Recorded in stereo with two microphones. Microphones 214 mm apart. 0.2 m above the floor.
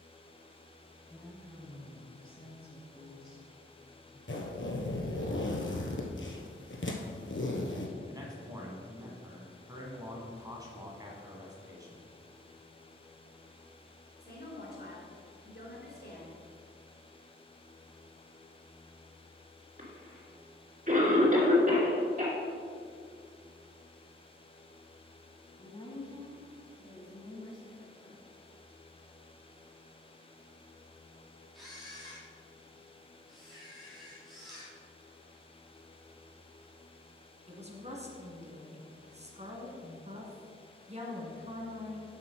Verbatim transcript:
The next morning, he met her, hurrying along the posh walk after her recitation. Say no more, child. You don't understand. It was rustling, scarlet and buff, yellow and carmine,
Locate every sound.
1.1 s a woman speaking: centre (ahead or behind), 1.1 m; by 4.2 s 60° left (ahead or behind), 3 m
4.3 s a zipper: 65° left (ahead or behind), 1.0 m
8.1 s a man speaking: 15° right (ahead or behind), 1.5 m
14.2 s a woman speaking: 50° left (ahead or behind), 2.5 m
19.8 s a cough: 40° right (ahead or behind), 2.5 m
25.6 s a woman speaking: 20° left (ahead or behind), 1.1 m
31.6 s a camera shutter: centre (ahead or behind), 3 m
37.5 s a woman speaking: 30° right (ahead or behind), 1.5 m